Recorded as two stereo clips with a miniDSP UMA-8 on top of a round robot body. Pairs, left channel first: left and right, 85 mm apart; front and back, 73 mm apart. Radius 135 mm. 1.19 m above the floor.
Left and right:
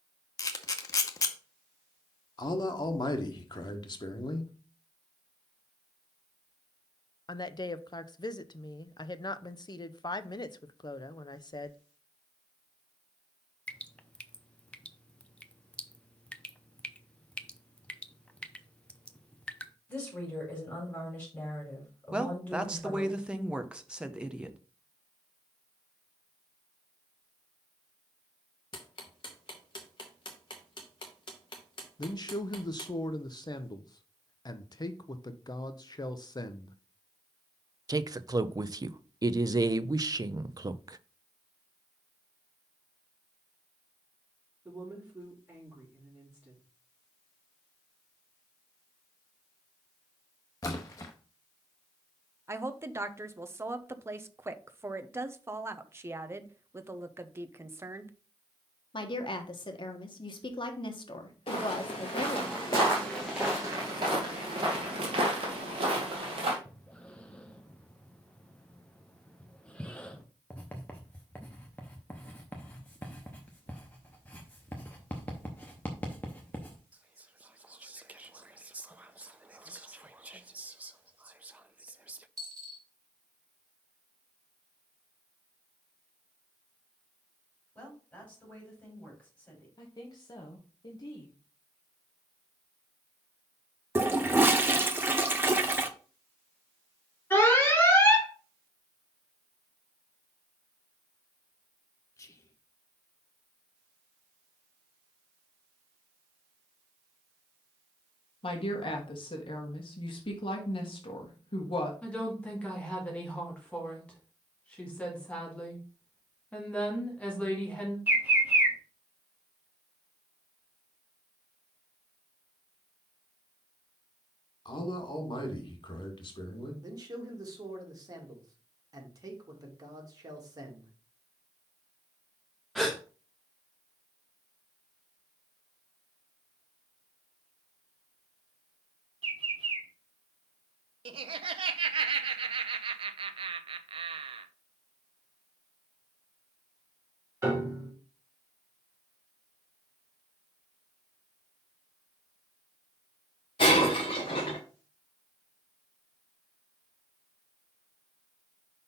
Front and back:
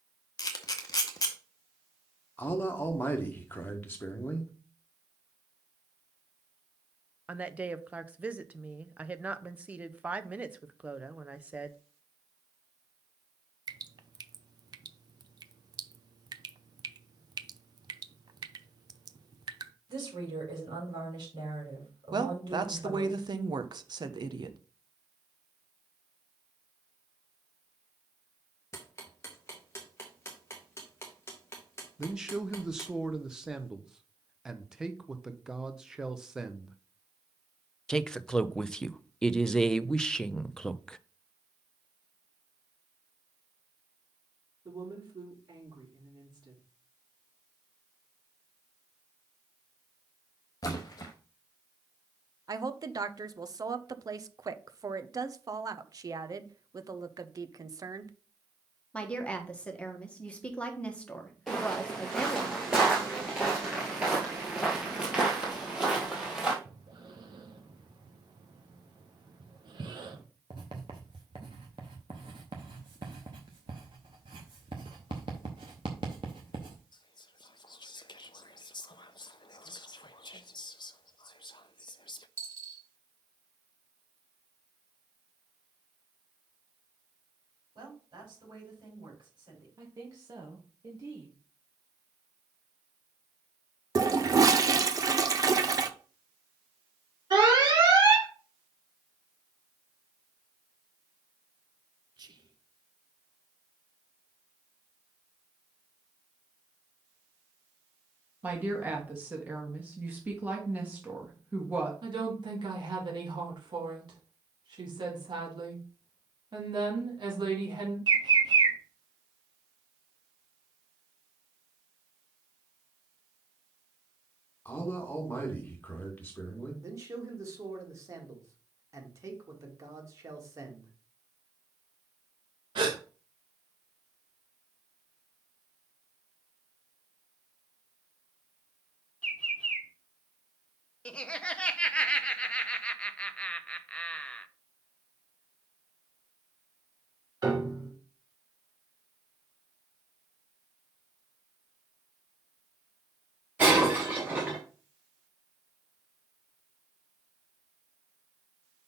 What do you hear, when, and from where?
0.4 s a camera shutter: 40° left, 0.8 m
2.4 s a man speaking: 65° left, 1.3 m
7.3 s a woman speaking: 115° left, 0.7 m
13.7 s dripping: 165° left, 0.8 m
19.9 s a woman speaking: 165° left, 4 m
22.1 s a woman speaking: 165° right, 1.0 m
28.7 s ticking: 60° left, 0.6 m
32.0 s a man speaking: 100° left, 0.8 m
37.9 s a man speaking: 80° right, 0.7 m
44.6 s a woman speaking: 160° right, 3.5 m
50.6 s a splash: 40° left, 0.7 m
52.5 s a woman speaking: 145° right, 0.9 m
58.9 s a woman speaking: 75° left, 1.4 m
61.5 s footsteps: 85° left, 1.4 m; by 66.5 s 100° right, 2 m
66.7 s breathing: 170° left, 1.2 m
70.5 s writing: 160° left, 0.6 m
76.9 s whispering: 15° right, 0.6 m
82.4 s a dropped coin: 135° right, 1.8 m
87.8 s a woman speaking: 165° left, 4 m
89.8 s a woman speaking: 135° left, 1.3 m
94.0 s a toilet flushing: 150° right, 1.0 m
97.3 s an alarm: 160° left, 4 m
102.2 s whispering: 145° left, 0.8 m
108.4 s a woman speaking: 110° left, 1.6 m
112.0 s a woman speaking: 165° left, 2.5 m
118.1 s a bird: 160° right, 1.1 m
124.7 s a man speaking: 65° left, 2 m
126.8 s a man speaking: 135° right, 2 m
132.8 s a gasp: straight behind, 0.7 m
139.2 s a bird: 75° right, 1.5 m
141.1 s laughter: 75° right, 0.6 m
147.4 s a piano: 150° right, 3 m
153.6 s breaking glass: 110° left, 0.7 m